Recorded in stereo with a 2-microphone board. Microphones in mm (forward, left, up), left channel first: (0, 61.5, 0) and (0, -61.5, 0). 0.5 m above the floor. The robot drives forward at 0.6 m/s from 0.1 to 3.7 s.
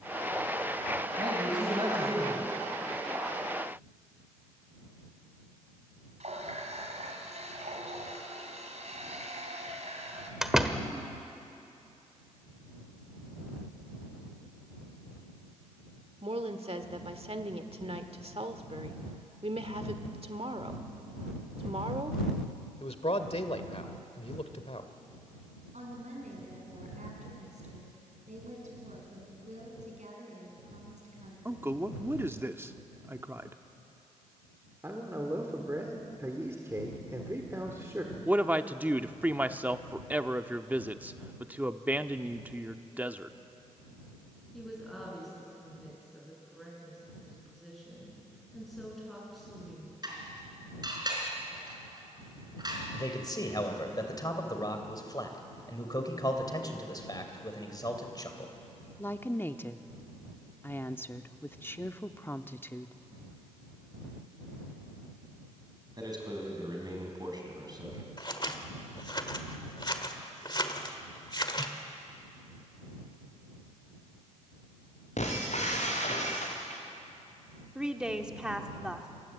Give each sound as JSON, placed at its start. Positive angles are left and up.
{"t": 1.2, "sound": "a man speaking", "side_deg": -35, "distance_m": 4.0}
{"t": 6.2, "sound": "a running tap", "side_deg": -65, "distance_m": 3.0}
{"t": 10.4, "sound": "a door slam", "side_deg": -5, "distance_m": 1.3}
{"t": 16.2, "sound": "a woman speaking", "side_deg": -50, "distance_m": 1.4}
{"t": 22.8, "sound": "a man speaking", "side_deg": 55, "distance_m": 1.5}
{"t": 25.7, "sound": "a woman speaking", "side_deg": -75, "distance_m": 5.5}
{"t": 31.4, "sound": "a man speaking", "side_deg": -20, "distance_m": 0.8}
{"t": 34.8, "sound": "a man speaking", "side_deg": -25, "distance_m": 1.7}
{"t": 38.2, "sound": "a man speaking", "side_deg": -15, "distance_m": 0.7}
{"t": 44.5, "sound": "a woman speaking", "side_deg": 0, "distance_m": 6.5}
{"t": 50.0, "sound": "dishes clattering", "side_deg": -35, "distance_m": 4.0}
{"t": 52.9, "sound": "a man speaking", "side_deg": 35, "distance_m": 2.5}
{"t": 59.0, "sound": "a woman speaking", "side_deg": 15, "distance_m": 0.7}
{"t": 66.0, "sound": "a man speaking", "side_deg": -35, "distance_m": 4.5}
{"t": 68.2, "sound": "scissors", "side_deg": 35, "distance_m": 1.6}
{"t": 75.2, "sound": "breaking glass", "side_deg": 70, "distance_m": 5.0}
{"t": 77.8, "sound": "a woman speaking", "side_deg": -5, "distance_m": 1.4}